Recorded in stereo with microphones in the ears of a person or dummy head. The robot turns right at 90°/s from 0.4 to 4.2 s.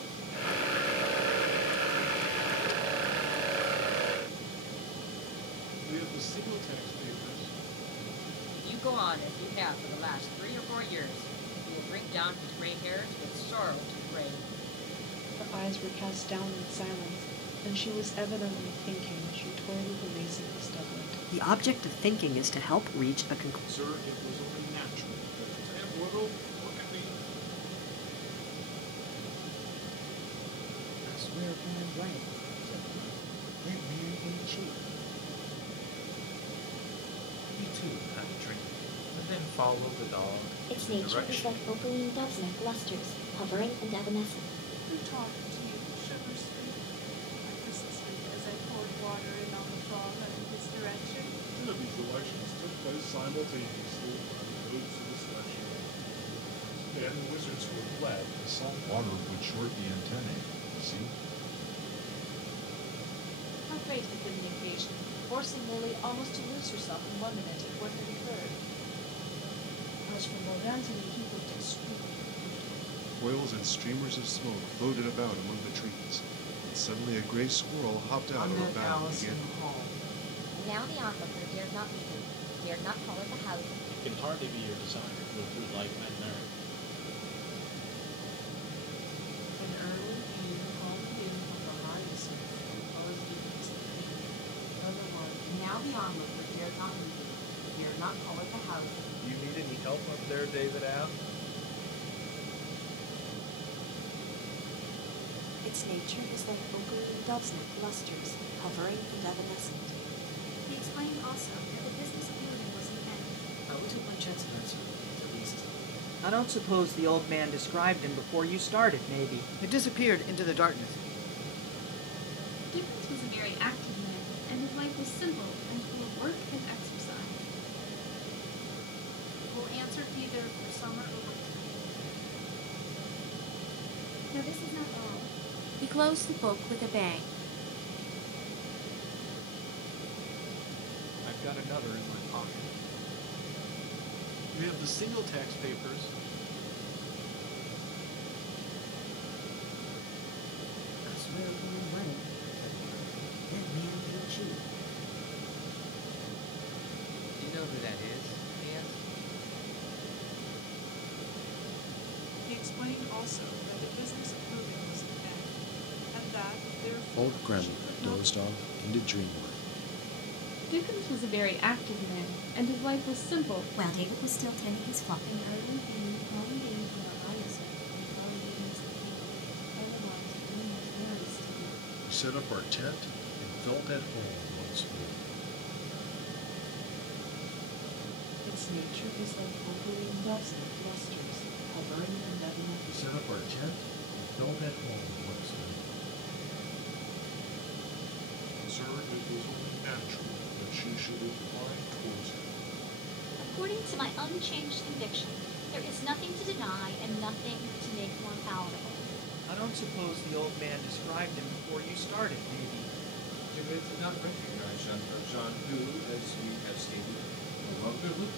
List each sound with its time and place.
5.8 s a man speaking: 55° right (ahead or behind), 2.5 m
8.5 s a woman speaking: 60° left (ahead or behind), 1.3 m
15.4 s a woman speaking: 5° left (ahead or behind), 1.6 m
21.3 s a man speaking: 60° left (ahead or behind), 0.5 m
23.7 s a man speaking: 80° right, 2.5 m
25.6 s a man speaking: 60° right (ahead or behind), 1.8 m
31.1 s a man speaking: 40° right (ahead or behind), 1.3 m
37.6 s a man speaking: 65° left (ahead or behind), 1.3 m
40.7 s a woman speaking: 25° left (ahead or behind), 1.9 m
44.9 s a woman speaking: 75° right (ahead or behind), 1.8 m
51.5 s a man speaking: 65° right (ahead or behind), 2.5 m
57.0 s a man speaking: 50° left (ahead or behind), 3 m
58.4 s a man speaking: 35° right (ahead or behind), 2.5 m
63.7 s a woman speaking: 25° left (ahead or behind), 1.8 m
70.1 s a woman speaking: 40° left (ahead or behind), 2.5 m
73.2 s a man speaking: 55° right (ahead or behind), 0.9 m
78.4 s a woman speaking: 80° left, 2.5 m
80.5 s a woman speaking: 15° right (ahead or behind), 1.4 m
83.9 s a man speaking: 20° right (ahead or behind), 1.2 m
89.6 s a woman speaking: 75° left (ahead or behind), 3.5 m
95.4 s a woman speaking: 80° left, 1.7 m
99.2 s a man speaking: 45° left (ahead or behind), 0.7 m
105.7 s a woman speaking: 85° right, 1.4 m
110.7 s a woman speaking: 80° left, 2.5 m
113.7 s a man speaking: 80° left, 3 m
116.2 s a man speaking: 45° right (ahead or behind), 0.5 m
119.6 s a man speaking: 55° left (ahead or behind), 0.5 m
122.7 s a woman speaking: 60° left (ahead or behind), 3 m
129.5 s a woman speaking: 70° left (ahead or behind), 1.2 m
134.3 s a woman speaking: 45° left (ahead or behind), 1.2 m
135.8 s a woman speaking: 45° right (ahead or behind), 0.6 m
141.2 s a man speaking: 55° right (ahead or behind), 0.6 m
144.5 s a man speaking: 65° right (ahead or behind), 1.5 m
151.1 s a man speaking: 65° left (ahead or behind), 1.3 m
157.4 s a man speaking: 45° left (ahead or behind), 0.5 m
162.5 s a woman speaking: 85° left, 1.5 m
167.2 s a man speaking: 75° left (ahead or behind), 0.8 m
170.7 s a woman speaking: 20° left (ahead or behind), 0.7 m
173.8 s a woman speaking: 60° left (ahead or behind), 1.1 m
175.3 s a woman speaking: 85° left, 3.5 m
182.1 s a man speaking: 65° left (ahead or behind), 1.1 m
188.5 s a woman speaking: 65° right (ahead or behind), 2.5 m
192.9 s a man speaking: 65° left (ahead or behind), 1.4 m
198.7 s a man speaking: 80° right, 2.5 m
203.4 s a woman speaking: 10° left (ahead or behind), 1.9 m
209.5 s a man speaking: 40° right (ahead or behind), 0.8 m
213.5 s a man speaking: 85° left, 3 m